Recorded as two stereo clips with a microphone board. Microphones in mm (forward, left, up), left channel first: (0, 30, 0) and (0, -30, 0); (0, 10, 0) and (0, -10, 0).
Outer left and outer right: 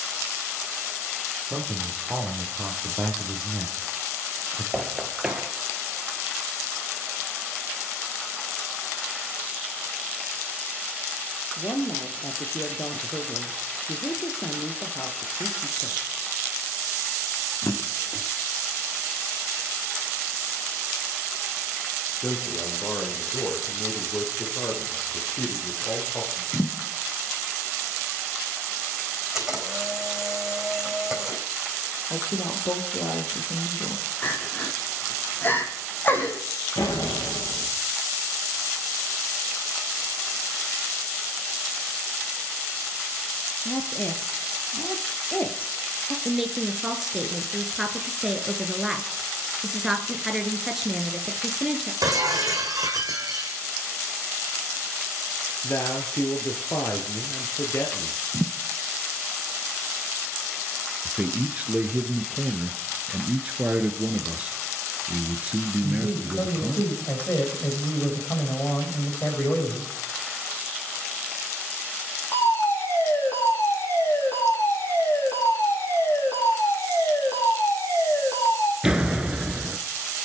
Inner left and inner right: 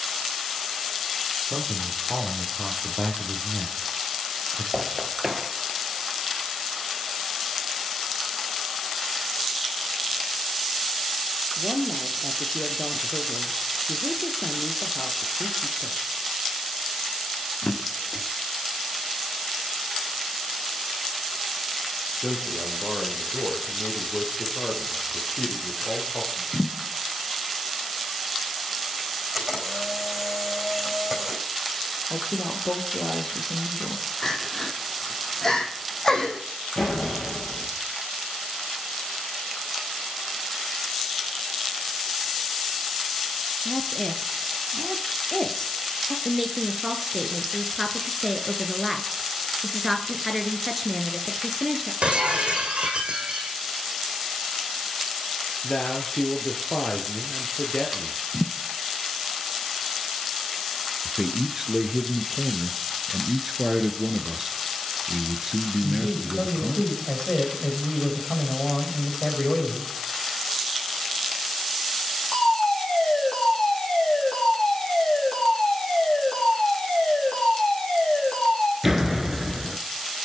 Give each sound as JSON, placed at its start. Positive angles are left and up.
{"t": 1.4, "sound": "a man speaking", "side_deg": -15, "distance_m": 3.0}
{"t": 4.7, "sound": "knocking", "side_deg": -10, "distance_m": 1.8}
{"t": 11.6, "sound": "a woman speaking", "side_deg": 50, "distance_m": 2.0}
{"t": 17.6, "sound": "a drawer", "side_deg": 80, "distance_m": 3.0}
{"t": 22.2, "sound": "a man speaking", "side_deg": 40, "distance_m": 4.5}
{"t": 26.5, "sound": "a thud", "side_deg": 25, "distance_m": 2.0}
{"t": 29.4, "sound": "a camera shutter", "side_deg": -10, "distance_m": 4.5}
{"t": 32.1, "sound": "a woman speaking", "side_deg": 50, "distance_m": 3.0}
{"t": 34.2, "sound": "crying", "side_deg": 35, "distance_m": 2.5}
{"t": 36.8, "sound": "a door slam", "side_deg": 75, "distance_m": 5.5}
{"t": 43.6, "sound": "a woman speaking", "side_deg": 35, "distance_m": 1.9}
{"t": 46.2, "sound": "a woman speaking", "side_deg": -5, "distance_m": 1.5}
{"t": 52.0, "sound": "breaking glass", "side_deg": -75, "distance_m": 3.0}
{"t": 55.6, "sound": "a man speaking", "side_deg": 35, "distance_m": 1.9}
{"t": 58.3, "sound": "a thud", "side_deg": -20, "distance_m": 0.7}
{"t": 61.0, "sound": "a man speaking", "side_deg": -25, "distance_m": 1.2}
{"t": 65.8, "sound": "a man speaking", "side_deg": 35, "distance_m": 5.5}
{"t": 72.3, "sound": "a fire alarm", "side_deg": 45, "distance_m": 6.0}
{"t": 78.8, "sound": "a door slam", "side_deg": -15, "distance_m": 0.9}